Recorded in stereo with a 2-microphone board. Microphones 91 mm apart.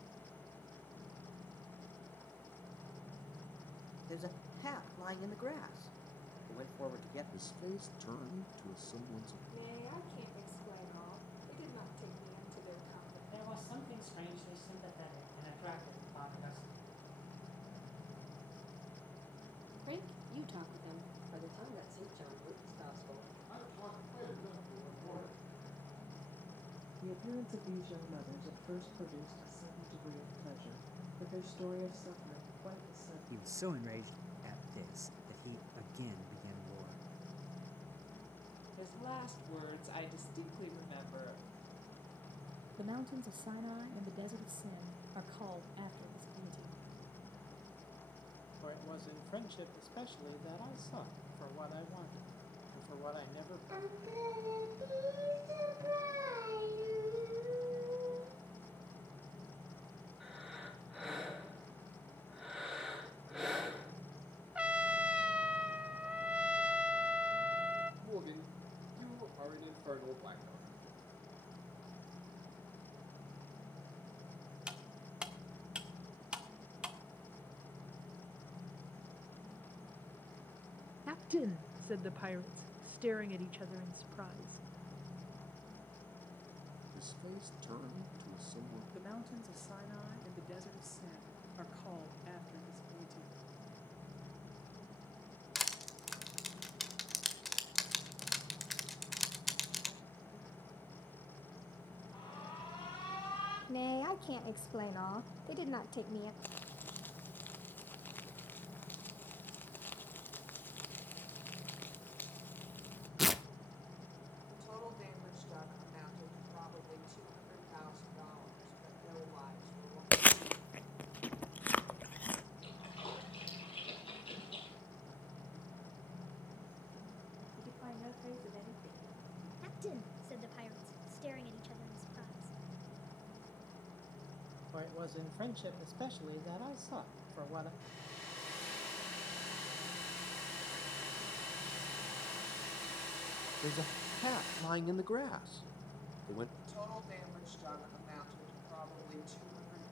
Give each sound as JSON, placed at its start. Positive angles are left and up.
{"t": 4.1, "sound": "a man speaking", "side_deg": 40, "distance_m": 1.6}
{"t": 7.3, "sound": "a man speaking", "side_deg": 50, "distance_m": 0.8}
{"t": 9.5, "sound": "a woman speaking", "side_deg": 70, "distance_m": 3.5}
{"t": 13.3, "sound": "a man speaking", "side_deg": 60, "distance_m": 8.5}
{"t": 19.9, "sound": "a woman speaking", "side_deg": -70, "distance_m": 2.0}
{"t": 21.3, "sound": "a man speaking", "side_deg": -35, "distance_m": 4.5}
{"t": 23.5, "sound": "a man speaking", "side_deg": 25, "distance_m": 9.0}
{"t": 27.0, "sound": "a woman speaking", "side_deg": -30, "distance_m": 1.9}
{"t": 33.3, "sound": "a man speaking", "side_deg": -35, "distance_m": 0.7}
{"t": 38.8, "sound": "a woman speaking", "side_deg": 70, "distance_m": 2.5}
{"t": 42.8, "sound": "a woman speaking", "side_deg": -60, "distance_m": 1.3}
{"t": 48.6, "sound": "a man speaking", "side_deg": 55, "distance_m": 1.7}
{"t": 53.7, "sound": "singing", "side_deg": -35, "distance_m": 0.9}
{"t": 60.2, "sound": "breathing", "side_deg": 0, "distance_m": 4.0}
{"t": 64.5, "sound": "a trumpet", "side_deg": -10, "distance_m": 0.9}
{"t": 68.0, "sound": "a man speaking", "side_deg": -50, "distance_m": 2.5}
{"t": 74.7, "sound": "cutlery clinking", "side_deg": -10, "distance_m": 1.6}
{"t": 81.1, "sound": "a woman speaking", "side_deg": -15, "distance_m": 0.5}
{"t": 87.0, "sound": "a man speaking", "side_deg": -55, "distance_m": 1.1}
{"t": 88.9, "sound": "a woman speaking", "side_deg": 5, "distance_m": 2.0}
{"t": 95.5, "sound": "crushing", "side_deg": 0, "distance_m": 1.7}
{"t": 102.1, "sound": "an alarm", "side_deg": 60, "distance_m": 8.0}
{"t": 103.7, "sound": "a woman speaking", "side_deg": 50, "distance_m": 0.9}
{"t": 106.4, "sound": "crumpling", "side_deg": 20, "distance_m": 0.8}
{"t": 113.2, "sound": "tearing paper", "side_deg": 0, "distance_m": 0.8}
{"t": 114.5, "sound": "a woman speaking", "side_deg": -10, "distance_m": 5.0}
{"t": 120.1, "sound": "chewing", "side_deg": 20, "distance_m": 0.5}
{"t": 122.6, "sound": "a splash", "side_deg": 85, "distance_m": 7.0}
{"t": 127.6, "sound": "a woman speaking", "side_deg": -15, "distance_m": 3.0}
{"t": 129.6, "sound": "a woman speaking", "side_deg": 0, "distance_m": 1.5}
{"t": 134.7, "sound": "a man speaking", "side_deg": -50, "distance_m": 1.4}
{"t": 137.8, "sound": "a hair dryer", "side_deg": 25, "distance_m": 7.0}
{"t": 143.6, "sound": "a man speaking", "side_deg": 55, "distance_m": 0.8}
{"t": 146.6, "sound": "a woman speaking", "side_deg": 5, "distance_m": 8.5}